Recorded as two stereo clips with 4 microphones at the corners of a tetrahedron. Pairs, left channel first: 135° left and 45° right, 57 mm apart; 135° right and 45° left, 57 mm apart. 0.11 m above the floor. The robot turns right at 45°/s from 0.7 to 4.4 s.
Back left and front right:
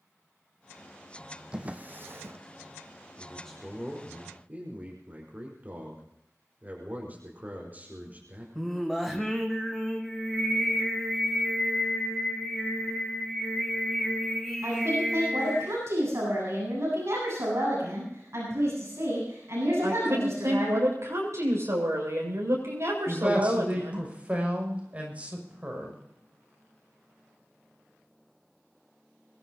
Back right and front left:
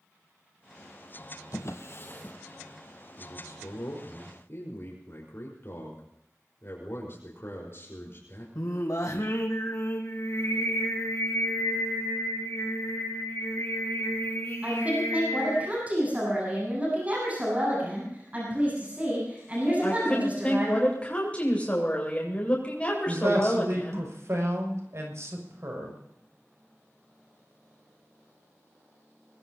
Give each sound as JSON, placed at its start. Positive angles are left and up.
{"t": 1.5, "sound": "a drawer", "azimuth_deg": -115, "distance_m": 1.1}
{"t": 3.2, "sound": "a man speaking", "azimuth_deg": -155, "distance_m": 5.0}
{"t": 8.6, "sound": "singing", "azimuth_deg": -135, "distance_m": 3.0}
{"t": 14.6, "sound": "a woman speaking", "azimuth_deg": -15, "distance_m": 9.0}
{"t": 19.8, "sound": "a woman speaking", "azimuth_deg": -70, "distance_m": 7.0}
{"t": 23.1, "sound": "a man speaking", "azimuth_deg": 20, "distance_m": 6.0}